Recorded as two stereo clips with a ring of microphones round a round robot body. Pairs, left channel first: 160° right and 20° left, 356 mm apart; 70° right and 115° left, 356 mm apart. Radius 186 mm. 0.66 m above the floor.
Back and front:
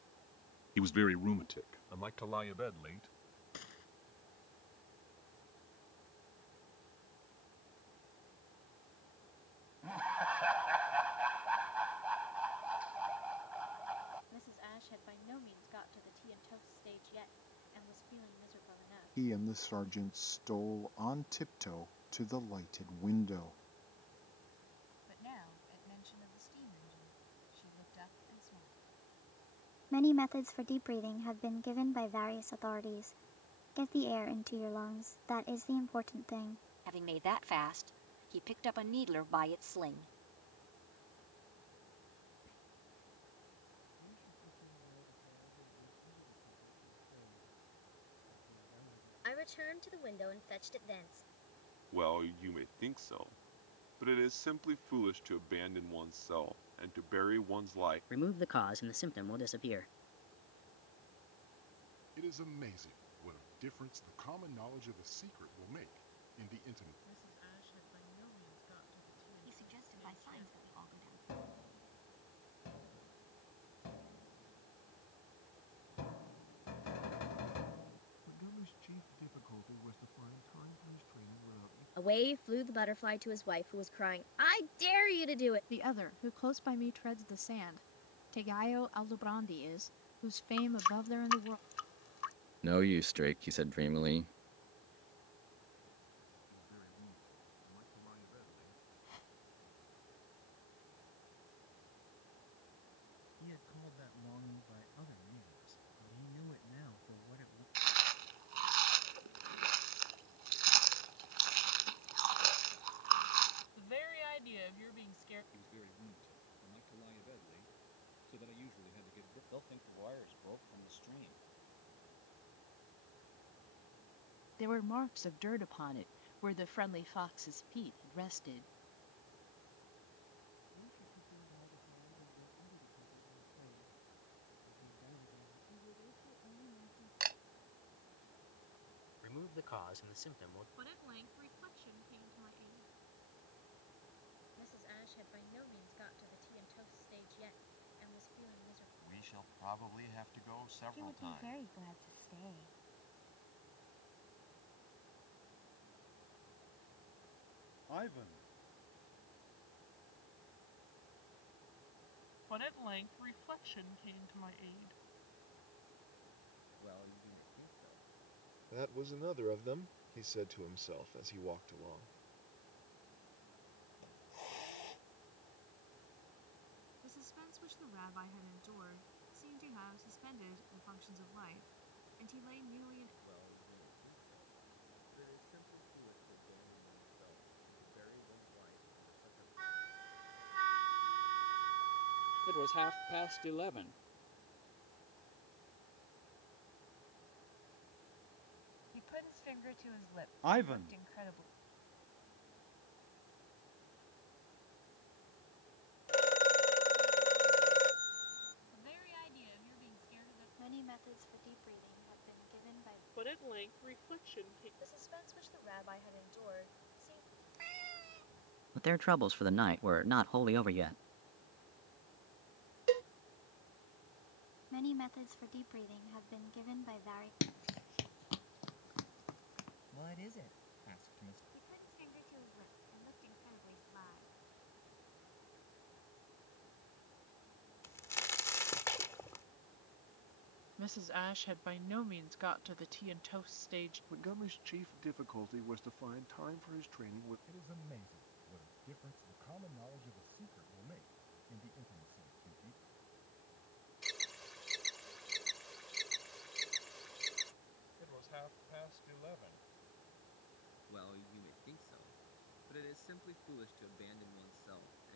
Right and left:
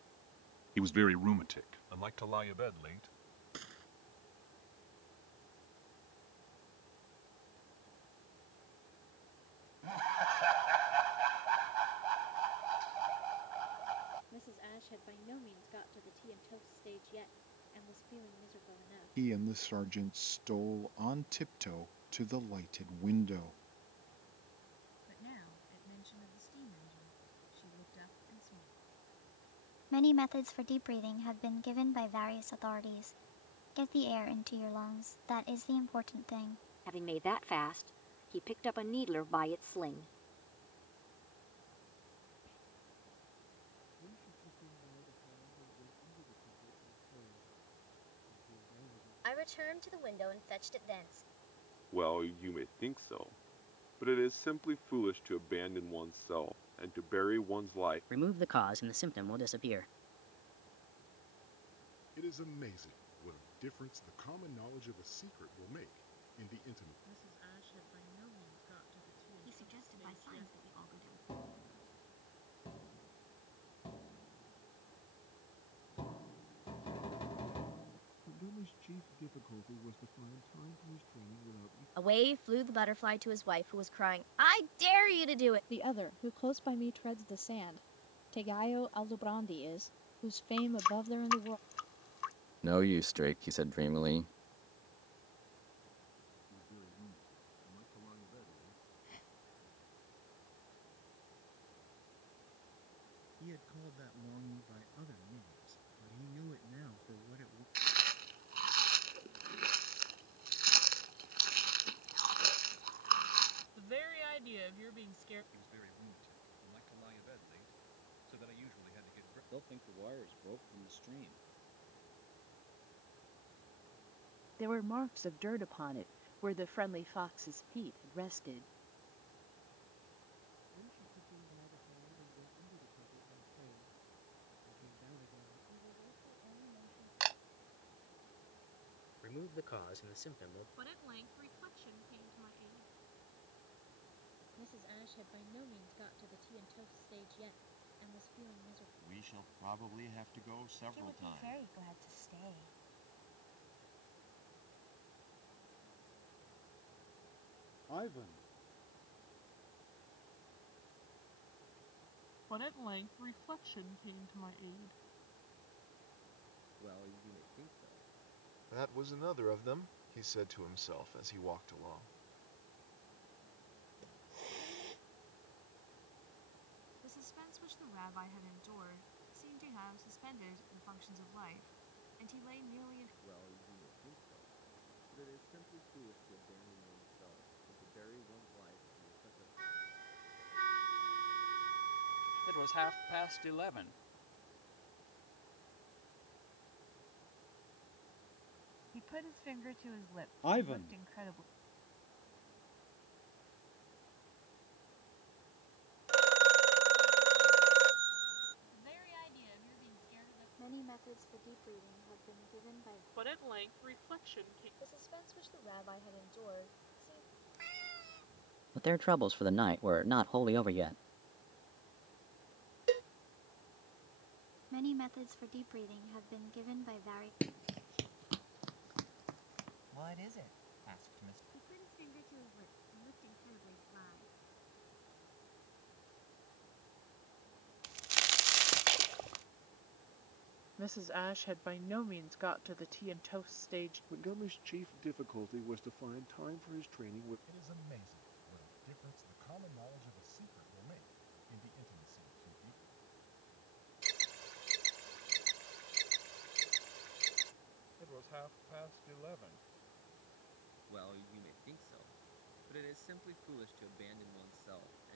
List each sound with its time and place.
0.8 s a man speaking: 150° right; by 3.1 s 110° left
3.5 s a gunshot: 170° left
9.8 s laughter: 110° left
14.3 s a woman speaking: 135° right
19.2 s a man speaking: 135° left
25.1 s a woman speaking: 130° right
29.9 s a woman speaking: 75° right
36.9 s a woman speaking: 20° left
42.5 s whispering: 125° right
44.0 s a man speaking: 135° right
49.2 s a woman speaking: 140° left
51.9 s a man speaking: 15° left
58.1 s a man speaking: 155° left
62.2 s a man speaking: 10° right
67.0 s a woman speaking: 175° left
69.5 s a woman speaking: 55° left
71.3 s tapping: 140° right
78.3 s a man speaking: 140° right
82.0 s a woman speaking: 140° left
85.7 s a woman speaking: 135° right
90.6 s a running tap: 105° right
92.6 s a man speaking: 45° left
96.5 s a man speaking: 145° right
99.0 s a whoosh: 135° right
103.4 s a man speaking: 175° left
107.8 s chewing: 45° left
113.8 s a woman speaking: 170° left
115.5 s a man speaking: 130° left
119.5 s a man speaking: 175° left
124.6 s a woman speaking: 165° right
130.7 s a man speaking: 160° left
135.7 s a woman speaking: 135° left
137.2 s a camera shutter: 90° left
139.2 s a man speaking: 130° right
140.8 s a woman speaking: 70° left
144.6 s a woman speaking: 170° right
149.0 s a man speaking: 175° right
150.9 s a woman speaking: 115° left
157.9 s a man speaking: 145° right
162.5 s a woman speaking: 145° right
166.8 s a man speaking: 175° left
168.7 s a man speaking: 90° left
173.9 s a hiss: 175° left
177.0 s a woman speaking: 75° left
183.2 s a man speaking: 150° right
189.6 s a flute: 45° left
192.5 s a man speaking: 85° right
198.9 s a woman speaking: 160° right
200.4 s a man speaking: 5° left
206.1 s a phone ringing: 140° left
208.7 s a woman speaking: 105° right
210.6 s a woman speaking: 150° right
213.2 s a woman speaking: 135° left
214.8 s a woman speaking: 145° right
217.3 s a cat meowing: 55° left
218.8 s a man speaking: 40° left
222.9 s a cowbell: 55° left
224.7 s a woman speaking: 165° left
227.4 s running footsteps: 150° right; by 229.8 s 155° left
229.9 s a man speaking: 135° left
231.5 s a woman speaking: 130° right
237.8 s a crack: 120° left
240.8 s a woman speaking: 30° left
244.1 s a man speaking: 45° left
247.5 s a man speaking: 110° left
254.0 s an alarm: 115° left
258.0 s a man speaking: 165° right
260.9 s a man speaking: 155° left